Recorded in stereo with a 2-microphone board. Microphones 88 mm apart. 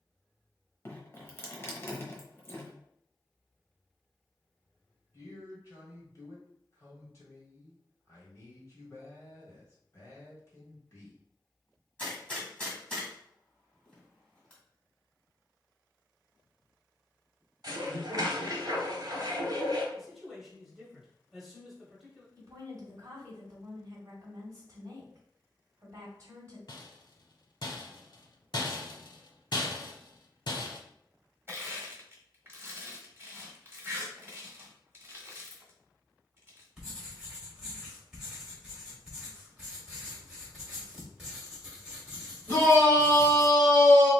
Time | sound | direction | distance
0.8 | dripping | 30° left (ahead or behind) | 0.8 m
5.1 | a man speaking | 35° left (ahead or behind) | 1.7 m
12.0 | a gunshot | 15° left (ahead or behind) | 2.0 m
17.6 | dishes clattering | 55° right (ahead or behind) | 1.3 m
19.9 | a man speaking | 5° right (ahead or behind) | 1.2 m
22.4 | a woman speaking | 40° right (ahead or behind) | 1.5 m
26.7 | a rattle | 60° left (ahead or behind) | 0.6 m
31.5 | crushing | 30° right (ahead or behind) | 1.4 m
36.8 | writing | 10° right (ahead or behind) | 1.2 m
42.5 | a shout | 30° left (ahead or behind) | 1.4 m